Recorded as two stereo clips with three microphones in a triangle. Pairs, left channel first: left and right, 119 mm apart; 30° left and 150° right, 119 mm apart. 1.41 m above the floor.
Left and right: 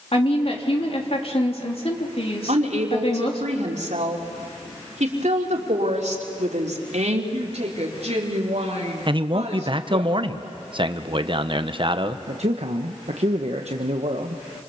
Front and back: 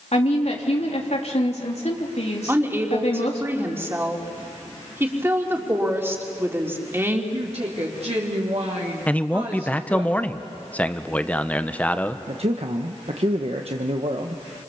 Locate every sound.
0.1 s a woman speaking: 55° left, 3.5 m
2.5 s a woman speaking: 80° right, 3.5 m
7.3 s a woman speaking: 120° right, 3.5 m
9.1 s a man speaking: 50° right, 1.2 m
12.3 s a man speaking: 115° right, 1.2 m